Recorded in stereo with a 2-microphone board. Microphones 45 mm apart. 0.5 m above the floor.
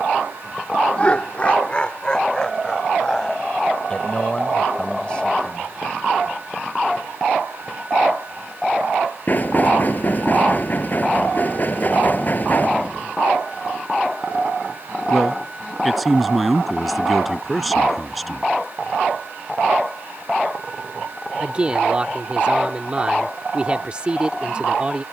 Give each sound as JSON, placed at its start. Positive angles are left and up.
{"t": 1.0, "sound": "laughter", "side_deg": 30}
{"t": 3.9, "sound": "a man speaking", "side_deg": 25}
{"t": 9.3, "sound": "knocking", "side_deg": 40}
{"t": 15.1, "sound": "a man speaking", "side_deg": 0}
{"t": 21.4, "sound": "a man speaking", "side_deg": -25}